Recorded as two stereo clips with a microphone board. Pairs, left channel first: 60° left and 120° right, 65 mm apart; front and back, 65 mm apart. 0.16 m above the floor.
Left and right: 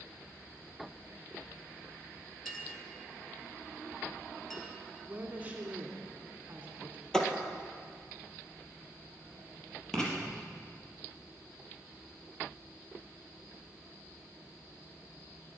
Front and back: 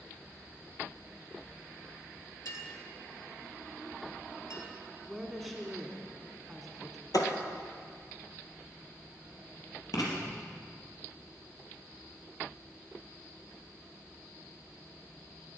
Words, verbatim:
Where does she live? Asked Butcher.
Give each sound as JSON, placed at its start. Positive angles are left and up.
{"t": 2.5, "sound": "a clink", "azimuth_deg": -25, "distance_m": 2.5}
{"t": 5.0, "sound": "a woman speaking", "azimuth_deg": -85, "distance_m": 1.5}
{"t": 7.1, "sound": "a thud", "azimuth_deg": -20, "distance_m": 1.6}
{"t": 9.9, "sound": "writing", "azimuth_deg": -20, "distance_m": 4.0}